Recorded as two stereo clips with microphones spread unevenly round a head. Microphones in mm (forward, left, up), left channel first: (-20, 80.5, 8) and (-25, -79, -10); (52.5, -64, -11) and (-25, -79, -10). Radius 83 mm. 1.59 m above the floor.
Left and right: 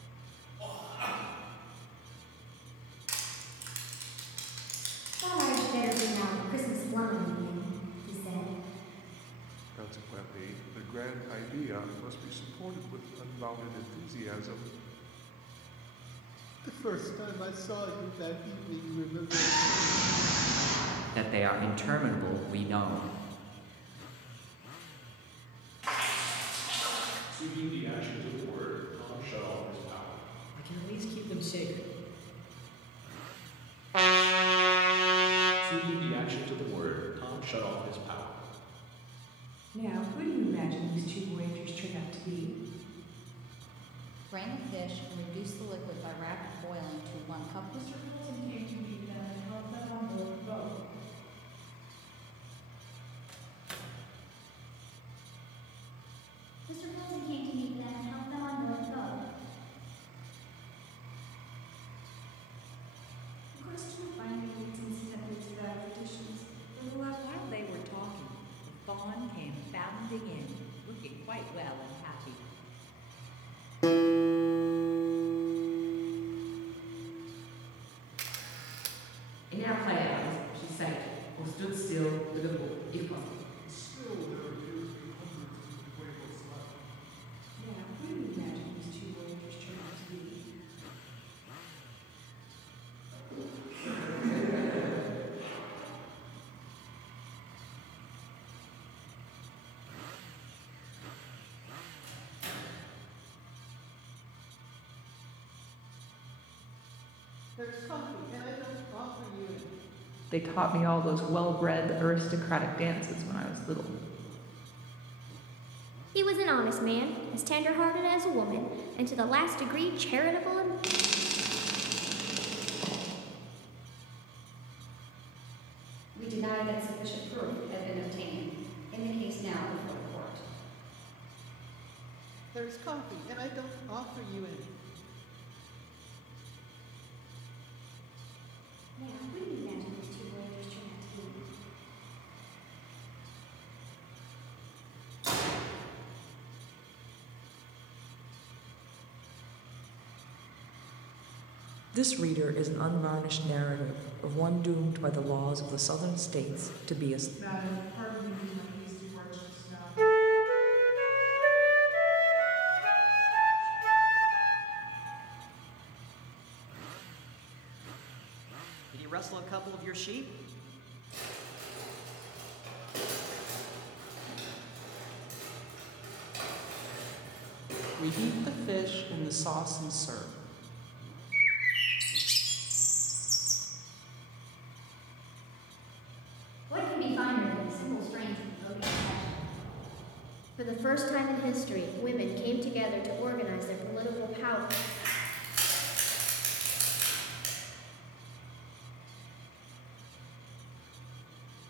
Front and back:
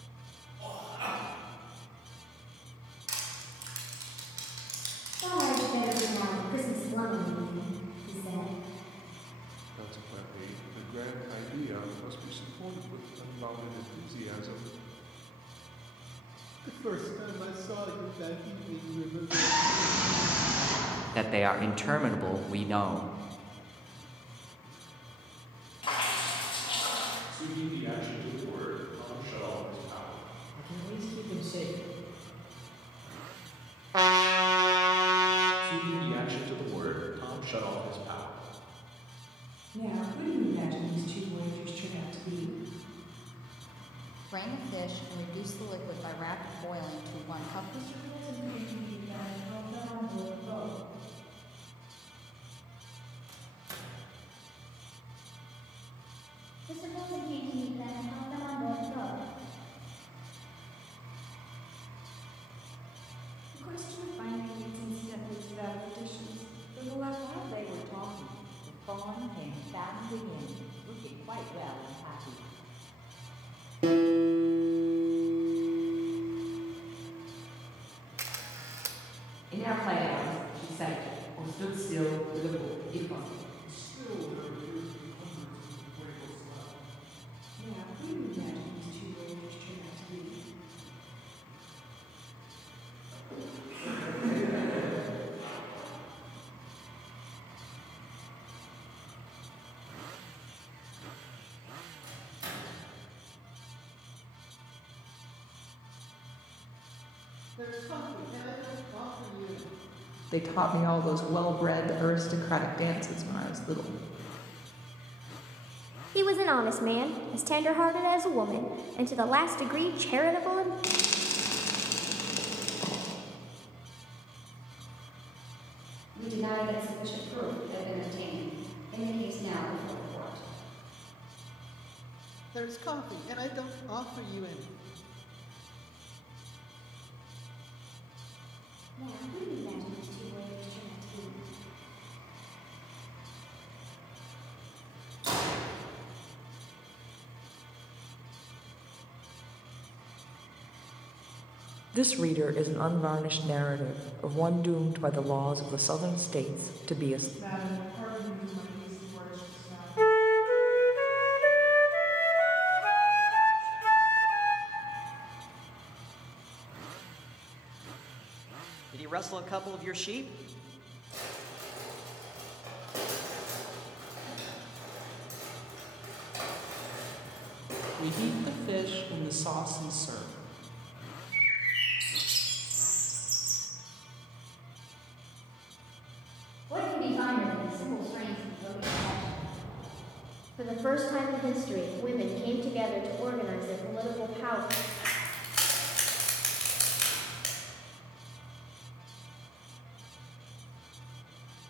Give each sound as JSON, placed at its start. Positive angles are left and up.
{"t": 0.6, "sound": "a man speaking", "azimuth_deg": -155, "distance_m": 3.5}
{"t": 3.1, "sound": "crushing", "azimuth_deg": -170, "distance_m": 1.7}
{"t": 5.2, "sound": "a woman speaking", "azimuth_deg": 45, "distance_m": 1.9}
{"t": 9.8, "sound": "a man speaking", "azimuth_deg": -165, "distance_m": 0.8}
{"t": 16.6, "sound": "a man speaking", "azimuth_deg": 145, "distance_m": 0.7}
{"t": 19.3, "sound": "a scream", "azimuth_deg": -100, "distance_m": 3.0}
{"t": 21.1, "sound": "a man speaking", "azimuth_deg": -85, "distance_m": 0.5}
{"t": 25.8, "sound": "dripping", "azimuth_deg": -5, "distance_m": 1.0}
{"t": 27.3, "sound": "a man speaking", "azimuth_deg": -140, "distance_m": 3.5}
{"t": 30.6, "sound": "a man speaking", "azimuth_deg": 120, "distance_m": 1.0}
{"t": 33.9, "sound": "a trumpet", "azimuth_deg": -145, "distance_m": 1.0}
{"t": 35.6, "sound": "a man speaking", "azimuth_deg": -150, "distance_m": 1.3}
{"t": 39.7, "sound": "a woman speaking", "azimuth_deg": -175, "distance_m": 1.9}
{"t": 44.3, "sound": "a woman speaking", "azimuth_deg": -30, "distance_m": 0.8}
{"t": 47.7, "sound": "a woman speaking", "azimuth_deg": -150, "distance_m": 2.0}
{"t": 53.3, "sound": "a microwave", "azimuth_deg": 180, "distance_m": 0.8}
{"t": 56.7, "sound": "a woman speaking", "azimuth_deg": 85, "distance_m": 1.8}
{"t": 63.5, "sound": "a woman speaking", "azimuth_deg": -95, "distance_m": 1.7}
{"t": 67.2, "sound": "a woman speaking", "azimuth_deg": 125, "distance_m": 0.8}
{"t": 73.8, "sound": "a guitar", "azimuth_deg": 160, "distance_m": 0.8}
{"t": 78.2, "sound": "a camera shutter", "azimuth_deg": -110, "distance_m": 0.8}
{"t": 79.5, "sound": "a woman speaking", "azimuth_deg": 100, "distance_m": 1.8}
{"t": 83.6, "sound": "a man speaking", "azimuth_deg": -165, "distance_m": 1.6}
{"t": 87.6, "sound": "a woman speaking", "azimuth_deg": -155, "distance_m": 2.5}
{"t": 93.1, "sound": "laughter", "azimuth_deg": -105, "distance_m": 3.5}
{"t": 95.3, "sound": "a squeak", "azimuth_deg": 50, "distance_m": 2.5}
{"t": 102.0, "sound": "a microwave", "azimuth_deg": -140, "distance_m": 2.5}
{"t": 107.6, "sound": "a man speaking", "azimuth_deg": -170, "distance_m": 1.2}
{"t": 110.3, "sound": "a woman speaking", "azimuth_deg": 15, "distance_m": 0.6}
{"t": 116.2, "sound": "a woman speaking", "azimuth_deg": -110, "distance_m": 0.5}
{"t": 120.8, "sound": "frying", "azimuth_deg": 0, "distance_m": 0.7}
{"t": 126.2, "sound": "a woman speaking", "azimuth_deg": -150, "distance_m": 2.5}
{"t": 132.5, "sound": "a man speaking", "azimuth_deg": -20, "distance_m": 0.5}
{"t": 139.0, "sound": "a woman speaking", "azimuth_deg": -130, "distance_m": 2.0}
{"t": 145.2, "sound": "a gunshot", "azimuth_deg": -160, "distance_m": 1.8}
{"t": 151.9, "sound": "a woman speaking", "azimuth_deg": -100, "distance_m": 0.5}
{"t": 157.4, "sound": "a woman speaking", "azimuth_deg": 85, "distance_m": 1.9}
{"t": 160.0, "sound": "a flute", "azimuth_deg": -50, "distance_m": 0.7}
{"t": 168.9, "sound": "a man speaking", "azimuth_deg": -85, "distance_m": 0.6}
{"t": 171.1, "sound": "a drawer", "azimuth_deg": -125, "distance_m": 3.0}
{"t": 178.0, "sound": "a woman speaking", "azimuth_deg": -160, "distance_m": 0.8}
{"t": 181.3, "sound": "a bird", "azimuth_deg": 170, "distance_m": 0.8}
{"t": 186.7, "sound": "a woman speaking", "azimuth_deg": 65, "distance_m": 1.9}
{"t": 188.8, "sound": "an explosion", "azimuth_deg": 140, "distance_m": 2.5}
{"t": 190.6, "sound": "a woman speaking", "azimuth_deg": 105, "distance_m": 0.8}
{"t": 194.7, "sound": "a crack", "azimuth_deg": -70, "distance_m": 3.0}